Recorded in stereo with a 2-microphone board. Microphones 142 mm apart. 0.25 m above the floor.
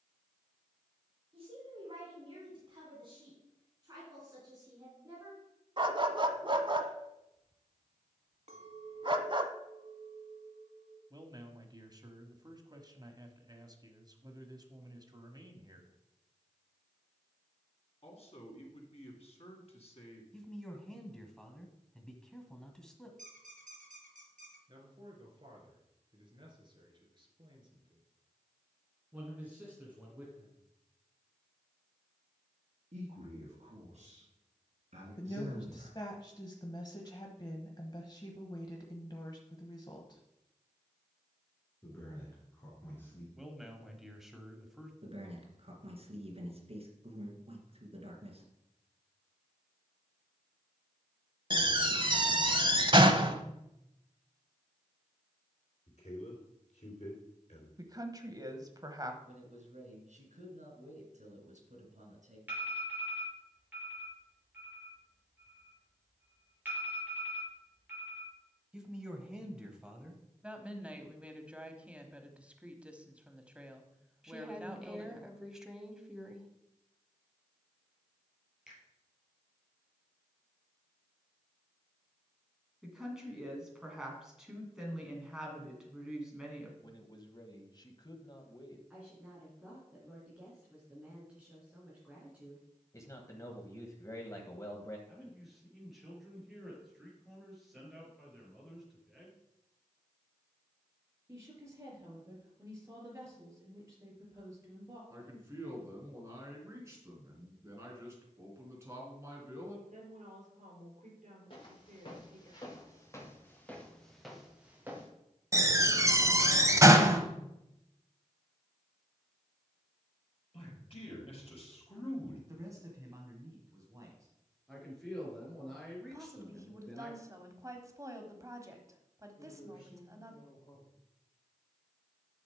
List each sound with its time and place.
1.3 s a woman speaking: 45° right (ahead or behind), 2.5 m; by 5.4 s 25° right (ahead or behind), 4 m
5.8 s a dog barking: 40° right (ahead or behind), 0.8 m
8.5 s a clink: 60° right (ahead or behind), 1.7 m
11.1 s a man speaking: 30° right (ahead or behind), 1.4 m
18.0 s a man speaking: 50° left (ahead or behind), 2.5 m
20.3 s a man speaking: 5° left (ahead or behind), 1.7 m
23.2 s a squeak: 70° right (ahead or behind), 3 m
24.7 s a man speaking: 35° right (ahead or behind), 3 m
29.1 s a man speaking: 10° right (ahead or behind), 2.5 m
32.9 s a man speaking: 60° right (ahead or behind), 3 m
35.2 s a woman speaking: 35° left (ahead or behind), 1.1 m
41.8 s a man speaking: 15° left (ahead or behind), 4 m
43.4 s a man speaking: centre (ahead or behind), 1.6 m
45.0 s a man speaking: 50° right (ahead or behind), 2.5 m
51.5 s a door slam: 40° right (ahead or behind), 0.8 m
55.9 s a man speaking: 55° left (ahead or behind), 3 m
57.8 s a woman speaking: 30° right (ahead or behind), 1.1 m
59.2 s a man speaking: 65° right (ahead or behind), 3 m
62.5 s an alarm: 15° right (ahead or behind), 6 m
68.7 s a man speaking: 5° right (ahead or behind), 1.4 m
70.4 s a woman speaking: 10° right (ahead or behind), 1.2 m
74.2 s a woman speaking: 5° right (ahead or behind), 1.2 m
78.7 s a finger snap: 5° right (ahead or behind), 4 m
82.8 s a woman speaking: 5° right (ahead or behind), 2.5 m
86.8 s a man speaking: 30° left (ahead or behind), 1.3 m
88.9 s a woman speaking: 10° right (ahead or behind), 3 m
92.9 s a man speaking: 25° left (ahead or behind), 1.1 m
95.1 s a man speaking: centre (ahead or behind), 4 m
101.3 s a woman speaking: 25° right (ahead or behind), 4 m
105.1 s a man speaking: 20° right (ahead or behind), 3.5 m
109.9 s a woman speaking: 65° right (ahead or behind), 5 m
111.5 s footsteps: 40° left (ahead or behind), 4 m; by 115.1 s 15° right (ahead or behind), 3 m
115.5 s a door slam: 25° right (ahead or behind), 0.9 m
120.5 s a man speaking: 45° left (ahead or behind), 5.5 m
122.5 s a man speaking: 25° right (ahead or behind), 1.7 m
124.7 s a man speaking: 5° left (ahead or behind), 4 m
126.1 s a woman speaking: 25° right (ahead or behind), 1.4 m
129.4 s a man speaking: 30° left (ahead or behind), 5 m